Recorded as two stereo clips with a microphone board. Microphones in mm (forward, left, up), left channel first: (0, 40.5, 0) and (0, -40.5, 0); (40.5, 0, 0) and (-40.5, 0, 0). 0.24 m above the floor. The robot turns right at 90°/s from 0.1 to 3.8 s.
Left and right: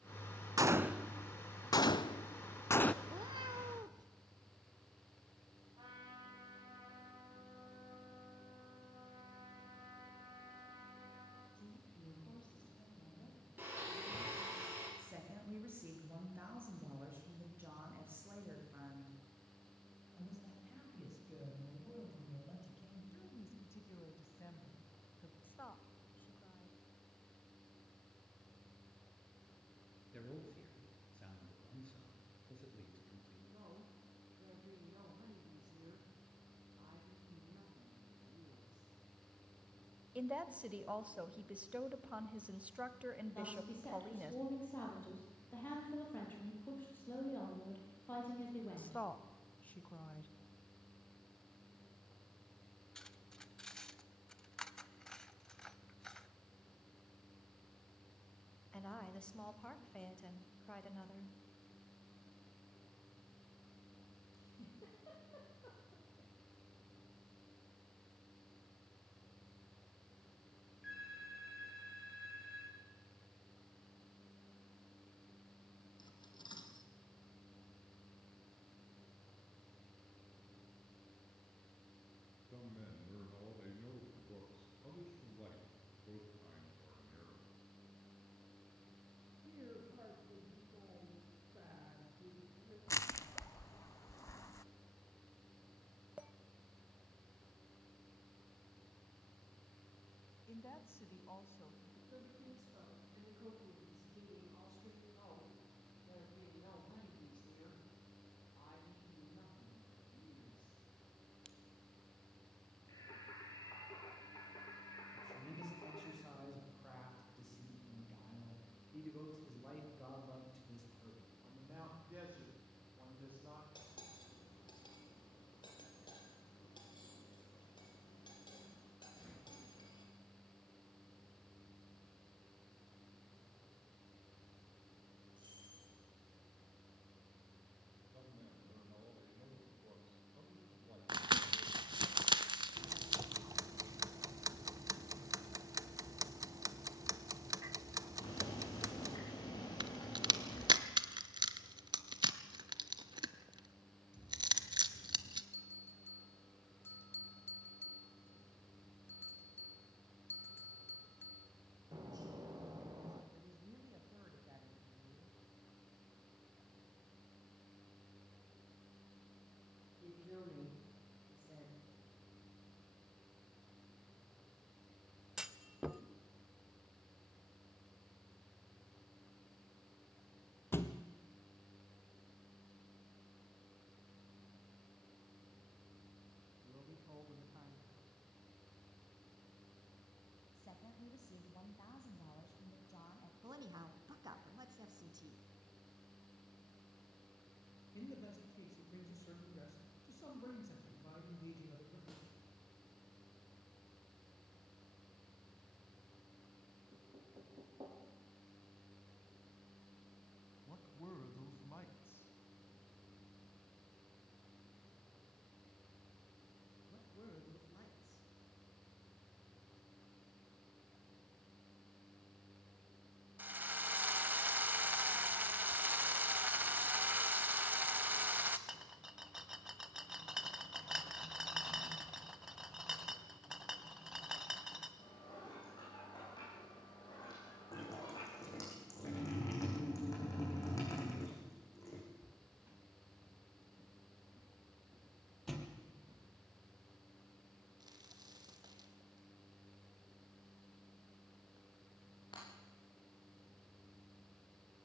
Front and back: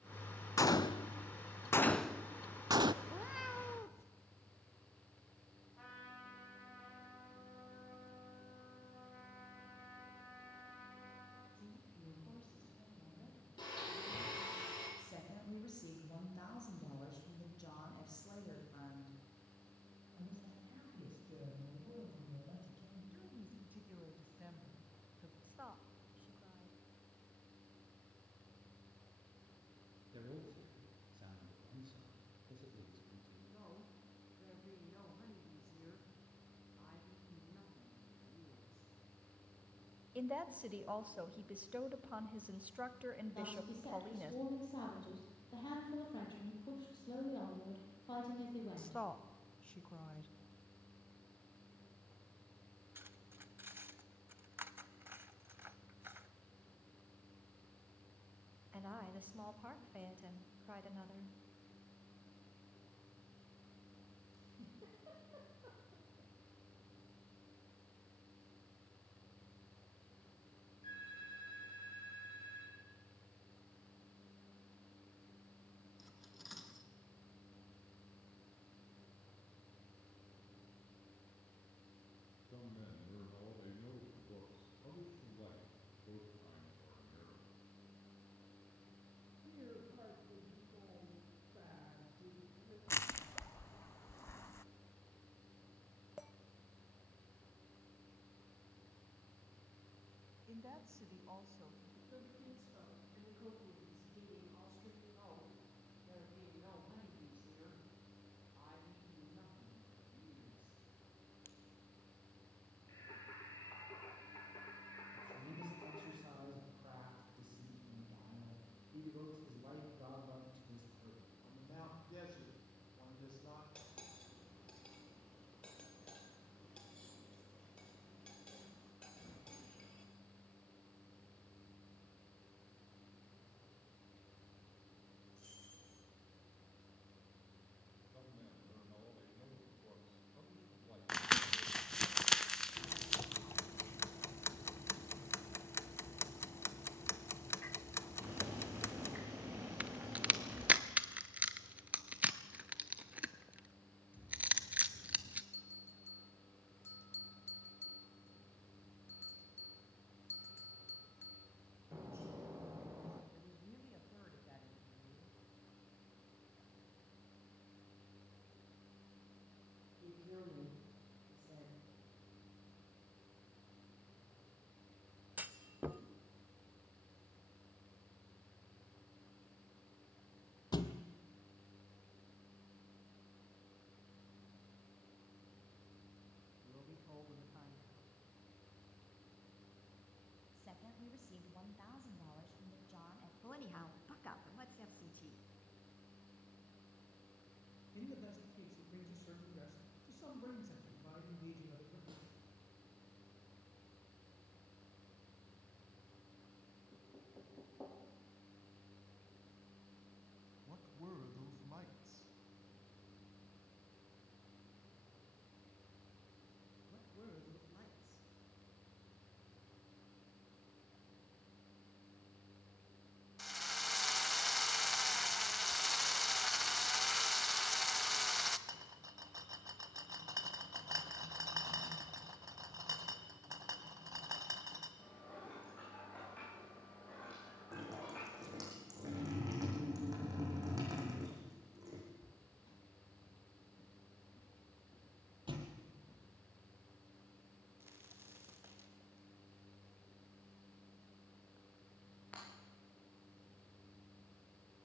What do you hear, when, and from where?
0.6 s a gunshot: 50° right, 0.6 m; by 2.9 s 165° left, 0.6 m
3.0 s a cat meowing: 125° right, 1.2 m; by 4.1 s 60° right, 1.2 m
5.8 s a trumpet: 85° right, 7 m
11.6 s a woman speaking: 75° left, 6.5 m
13.6 s a blender: 25° right, 7.5 m
15.0 s a woman speaking: 30° right, 5 m
20.1 s a man speaking: 175° right, 7.5 m
23.1 s a woman speaking: 120° left, 1.8 m
25.4 s a woman speaking: 125° left, 1.1 m
30.1 s a man speaking: 165° left, 4 m
33.5 s a woman speaking: 80° right, 3 m
40.1 s a woman speaking: 140° right, 1.2 m
43.4 s a woman speaking: 25° left, 7 m
48.8 s a woman speaking: 50° left, 1.0 m
53.0 s cutlery clinking: 165° left, 0.6 m
58.7 s a woman speaking: 150° left, 1.3 m
64.3 s a giggle: 135° left, 4.5 m
70.8 s a phone ringing: straight ahead, 7.5 m
76.0 s cutlery clinking: 90° left, 1.9 m
82.5 s a man speaking: 5° left, 3.5 m
89.5 s a woman speaking: 145° right, 5 m
92.9 s crushing: 50° left, 0.6 m
96.2 s a clink: 115° right, 0.5 m
100.5 s a woman speaking: 140° left, 1.4 m
102.1 s a woman speaking: 130° right, 4 m
105.1 s a woman speaking: 105° left, 10 m
111.5 s a crack: 20° left, 1.3 m
112.9 s singing: 45° left, 3.5 m
115.1 s a man speaking: 175° left, 6.5 m
121.4 s a man speaking: 25° right, 9 m
123.8 s cutlery clinking: 75° left, 4 m
129.0 s a whoosh: 10° left, 4.5 m
135.4 s keys jangling: 80° right, 6.5 m
138.1 s a man speaking: 85° right, 9.5 m
141.1 s crumpling: 85° right, 0.7 m
142.8 s ticking: 55° right, 0.6 m
148.2 s boiling: 115° left, 5 m
149.8 s a crack: 110° right, 0.7 m
155.5 s a bell: 45° left, 0.9 m
161.9 s a bird: 125° right, 3 m
163.3 s a woman speaking: 65° right, 1.7 m
170.0 s a woman speaking: 170° right, 5.5 m
175.4 s a clunk: 160° right, 0.8 m
180.7 s a thud: 30° left, 1.2 m
186.6 s a man speaking: 125° right, 2 m
190.6 s a woman speaking: 85° left, 1.6 m
193.4 s a woman speaking: 70° right, 2 m
197.9 s a man speaking: 45° left, 5.5 m
202.1 s a snare drum: 175° left, 4.5 m
206.9 s knocking: 90° right, 5 m
210.7 s a man speaking: 145° left, 2 m
216.9 s a man speaking: 45° left, 4 m
223.4 s a drill: 90° right, 1.0 m
228.7 s a rattle: 170° right, 1.5 m
235.0 s dishes clattering: 70° left, 9.5 m
237.7 s dripping: 135° left, 6.5 m
242.1 s footsteps: 20° right, 3.5 m; by 246.3 s 55° right, 3 m
245.5 s a thud: straight behind, 3 m
247.8 s a crack: 120° right, 1.7 m
252.3 s breaking glass: 70° left, 9 m